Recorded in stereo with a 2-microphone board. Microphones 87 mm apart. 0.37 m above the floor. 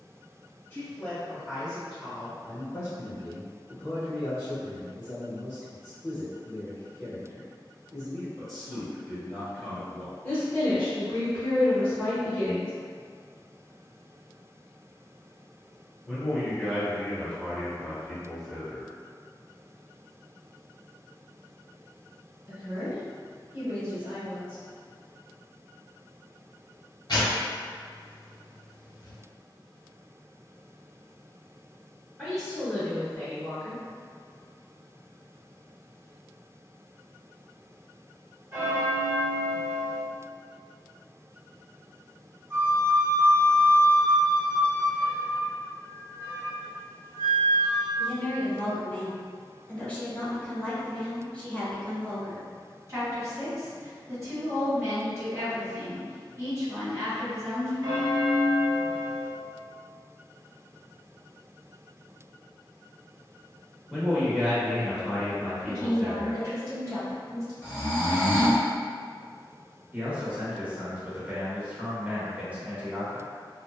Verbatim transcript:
She fled for Isaac Todd. Unquestionably, the poetry of Chopin is of the most exquisite lyric character. His lyric But sleep did not come at once. This finished, the brief period of respite begins. When will you guide me in a writing my people thither? Occurred? He raised his eyebrows. Are you still living with Peggy Walker? He had married a vulgar man, and though she had not become like the man, she had become vulgar. Chapter six. The two old men do everything, each one after his own... When will you guide me in a fighting my people He yawned with a distant jump. And he also sent his sons with a band of strong men against Antiochus.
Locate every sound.
0.7 s a woman speaking: 15° left (ahead or behind), 1.5 m; by 2.3 s 35° right (ahead or behind), 1.3 m
2.4 s a man speaking: 30° left (ahead or behind), 0.9 m
8.4 s a man speaking: 5° left (ahead or behind), 1.3 m
10.2 s a woman speaking: 20° left (ahead or behind), 0.9 m
16.1 s a man speaking: 5° left (ahead or behind), 1.1 m
22.5 s a woman speaking: 15° right (ahead or behind), 1.7 m
27.1 s tearing paper: 60° left (ahead or behind), 0.9 m
32.2 s a woman speaking: centre (ahead or behind), 1.5 m
38.5 s a bell: 25° right (ahead or behind), 1.5 m
42.5 s a flute: 30° right (ahead or behind), 0.9 m
48.0 s a woman speaking: 15° left (ahead or behind), 1.0 m
52.9 s a woman speaking: 35° right (ahead or behind), 1.8 m
57.8 s a bell: 55° right (ahead or behind), 0.5 m
63.9 s a man speaking: 5° right (ahead or behind), 0.9 m
65.7 s a woman speaking: 35° right (ahead or behind), 1.7 m
67.6 s snoring: 25° left (ahead or behind), 0.7 m
69.9 s a man speaking: 15° right (ahead or behind), 0.8 m